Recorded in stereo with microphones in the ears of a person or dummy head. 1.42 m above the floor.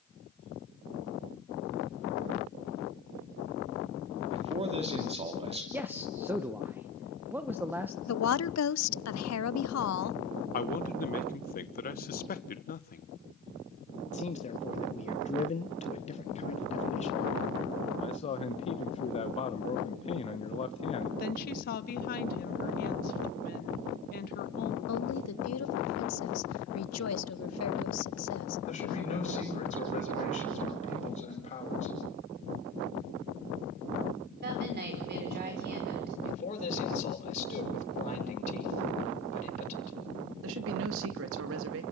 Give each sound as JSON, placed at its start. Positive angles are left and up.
{"t": 4.3, "sound": "a man speaking", "side_deg": -35, "distance_m": 3.0}
{"t": 5.7, "sound": "a man speaking", "side_deg": -10, "distance_m": 1.0}
{"t": 8.1, "sound": "a woman speaking", "side_deg": 85, "distance_m": 0.7}
{"t": 10.5, "sound": "a man speaking", "side_deg": 45, "distance_m": 1.1}
{"t": 14.1, "sound": "a man speaking", "side_deg": 35, "distance_m": 1.0}
{"t": 18.0, "sound": "a man speaking", "side_deg": 30, "distance_m": 0.7}
{"t": 21.2, "sound": "a woman speaking", "side_deg": 50, "distance_m": 1.5}
{"t": 24.9, "sound": "a woman speaking", "side_deg": 80, "distance_m": 1.3}
{"t": 28.7, "sound": "a man speaking", "side_deg": 35, "distance_m": 6.5}
{"t": 34.4, "sound": "a woman speaking", "side_deg": -55, "distance_m": 5.5}
{"t": 36.2, "sound": "a man speaking", "side_deg": 40, "distance_m": 6.0}
{"t": 40.4, "sound": "a man speaking", "side_deg": -70, "distance_m": 2.0}